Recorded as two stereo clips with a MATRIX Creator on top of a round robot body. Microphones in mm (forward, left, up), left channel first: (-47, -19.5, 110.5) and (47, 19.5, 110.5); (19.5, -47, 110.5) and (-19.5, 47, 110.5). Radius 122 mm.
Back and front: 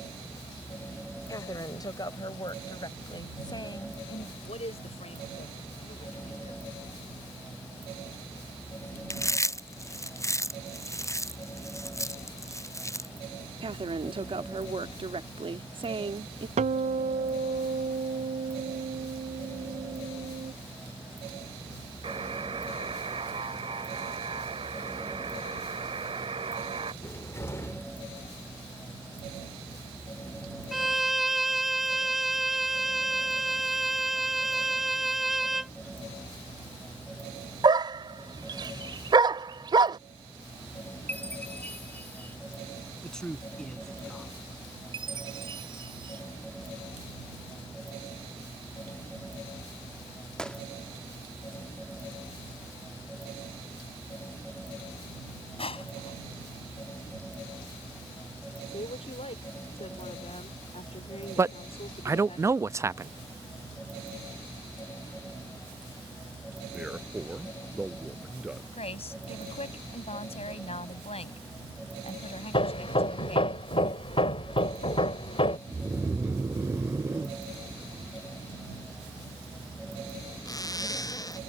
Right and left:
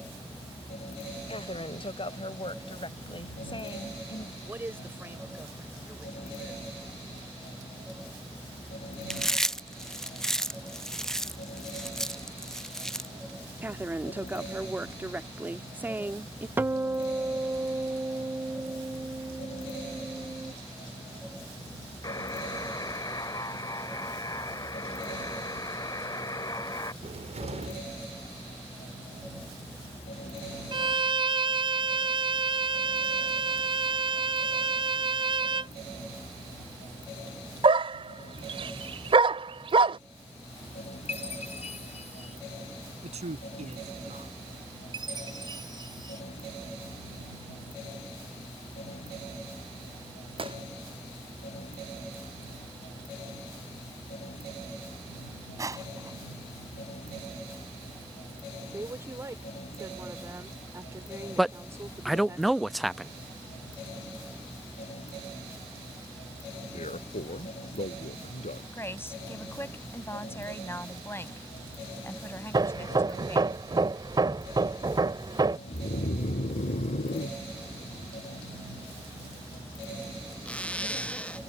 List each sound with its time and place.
1.3 s a woman speaking: 100° right; by 4.3 s 110° right
4.4 s a man speaking: 175° right
9.1 s chewing: 145° right
13.6 s a woman speaking: 40° left
16.6 s a guitar: 40° left
22.0 s a buzzer: 10° right
27.0 s a cupboard door: 135° left
30.7 s a violin: 110° left
37.6 s a dog barking: 75° left
41.1 s a chime: 80° right
43.0 s a man speaking: 120° left
44.9 s a chime: 65° left
50.4 s a gunshot: 120° left
55.6 s crushing: 175° left
58.7 s a woman speaking: straight behind
61.4 s a man speaking: 20° left
66.7 s a man speaking: 60° right
68.7 s a woman speaking: 135° right
72.5 s hammering: 165° left
75.7 s snoring: 45° right
80.5 s a zipper: 135° right